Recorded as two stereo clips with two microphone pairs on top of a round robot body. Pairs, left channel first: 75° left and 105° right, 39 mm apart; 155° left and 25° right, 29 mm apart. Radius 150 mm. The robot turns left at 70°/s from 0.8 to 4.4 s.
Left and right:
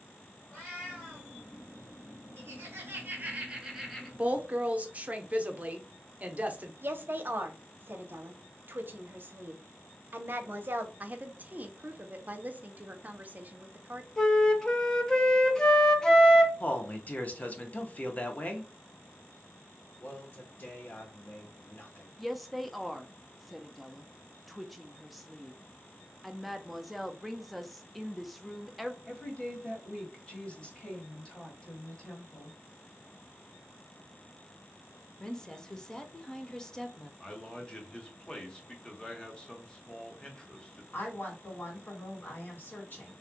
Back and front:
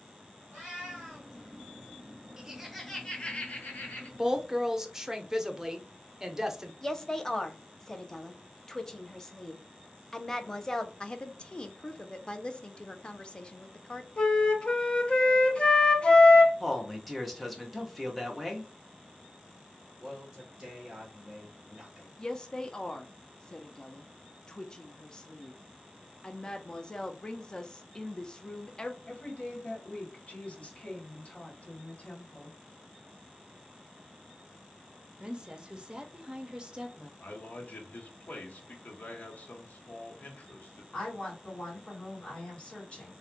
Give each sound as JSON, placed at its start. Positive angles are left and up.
{"t": 0.5, "sound": "a cat meowing", "azimuth_deg": 0, "distance_m": 1.6}
{"t": 2.4, "sound": "laughter", "azimuth_deg": -90, "distance_m": 1.1}
{"t": 4.2, "sound": "a woman speaking", "azimuth_deg": -85, "distance_m": 0.7}
{"t": 6.8, "sound": "a woman speaking", "azimuth_deg": -135, "distance_m": 0.7}
{"t": 11.0, "sound": "a woman speaking", "azimuth_deg": -155, "distance_m": 0.5}
{"t": 14.2, "sound": "a flute", "azimuth_deg": 135, "distance_m": 0.8}
{"t": 16.6, "sound": "a man speaking", "azimuth_deg": 70, "distance_m": 0.8}
{"t": 20.0, "sound": "a man speaking", "azimuth_deg": 55, "distance_m": 0.9}
{"t": 22.2, "sound": "a woman speaking", "azimuth_deg": 160, "distance_m": 0.5}
{"t": 29.1, "sound": "a woman speaking", "azimuth_deg": 130, "distance_m": 1.4}
{"t": 35.2, "sound": "a woman speaking", "azimuth_deg": 15, "distance_m": 0.7}
{"t": 37.2, "sound": "a man speaking", "azimuth_deg": 140, "distance_m": 1.0}
{"t": 40.9, "sound": "a woman speaking", "azimuth_deg": 105, "distance_m": 1.7}